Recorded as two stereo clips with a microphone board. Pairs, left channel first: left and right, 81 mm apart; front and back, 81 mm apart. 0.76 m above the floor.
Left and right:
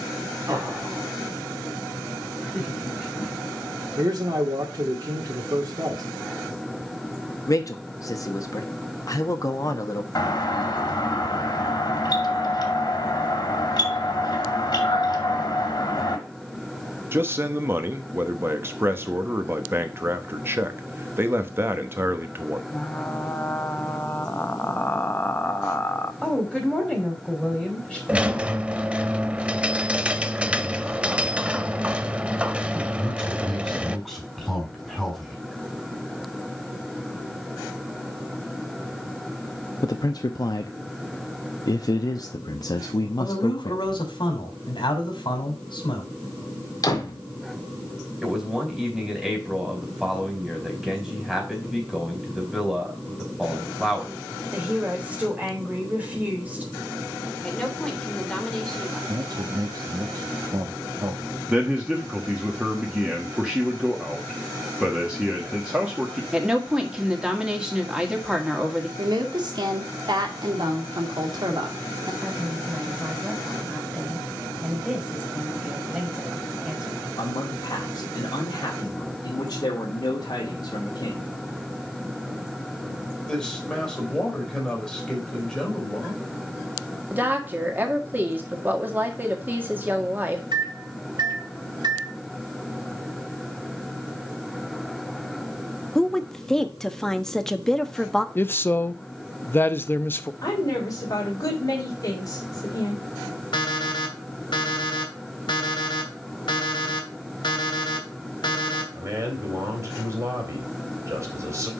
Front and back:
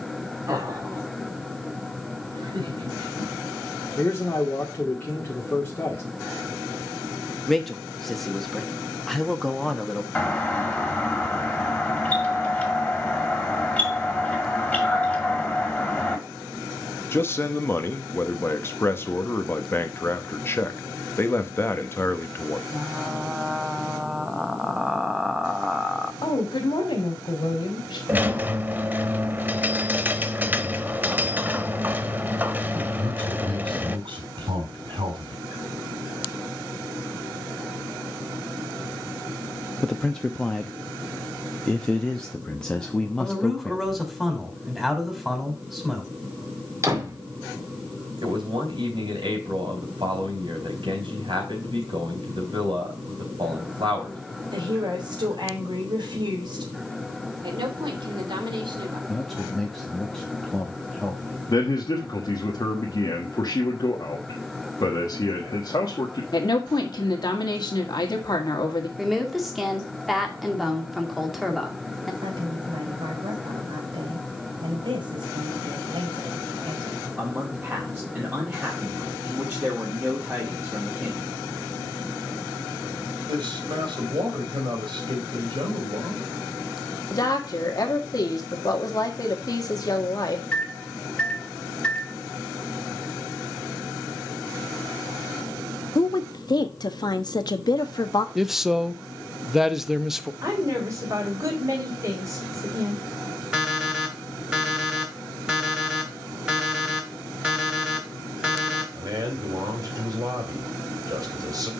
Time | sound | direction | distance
0.5 | laughter | 135° right | 2.5 m
4.0 | a man speaking | 60° right | 1.7 m
7.5 | a man speaking | 85° left | 1.2 m
10.2 | a doorbell | 75° left | 2 m
17.1 | a man speaking | 45° right | 0.9 m
22.7 | frying | 110° left | 0.6 m
26.2 | a woman speaking | 10° left | 1.9 m
28.1 | a squeak | 145° right | 0.5 m
33.0 | a man speaking | 175° left | 4.5 m
39.8 | a man speaking | 80° left | 0.6 m
43.2 | a man speaking | 95° left | 2.5 m
46.8 | a door slam | 130° left | 1.8 m
48.2 | a man speaking | 175° right | 4 m
54.5 | a woman speaking | 160° right | 3.5 m
57.4 | a woman speaking | 170° left | 2.5 m
59.1 | a man speaking | 85° right | 1.0 m
61.5 | a man speaking | 15° right | 1.4 m
66.3 | a woman speaking | 10° right | 1.9 m
69.0 | a woman speaking | 90° right | 2 m
72.2 | a woman speaking | 170° right | 4 m
77.2 | a man speaking | 115° left | 2.5 m
83.3 | a man speaking | 170° left | 3.5 m
87.1 | a woman speaking | 30° right | 1.7 m
90.5 | a microwave | 75° right | 1.7 m
96.0 | a woman speaking | 10° left | 0.8 m
98.3 | a man speaking | 105° left | 0.5 m
100.4 | a woman speaking | 130° left | 3 m
103.5 | an alarm clock | 105° left | 2.5 m
109.0 | a man speaking | 140° right | 3.5 m